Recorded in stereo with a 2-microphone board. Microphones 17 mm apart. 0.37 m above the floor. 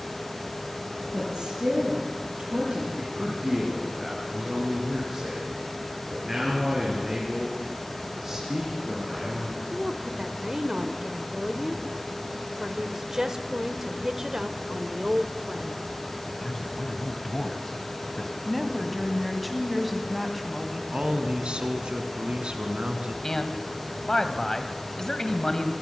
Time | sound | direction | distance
1.1 | a woman speaking | 55° right (ahead or behind) | 9.5 m
3.0 | a man speaking | 20° right (ahead or behind) | 5.5 m
9.7 | a woman speaking | 30° right (ahead or behind) | 1.6 m
16.4 | a man speaking | 25° left (ahead or behind) | 2.5 m
18.4 | a woman speaking | 5° right (ahead or behind) | 3 m
20.9 | a man speaking | 75° right (ahead or behind) | 3 m
23.2 | a man speaking | 30° left (ahead or behind) | 2.5 m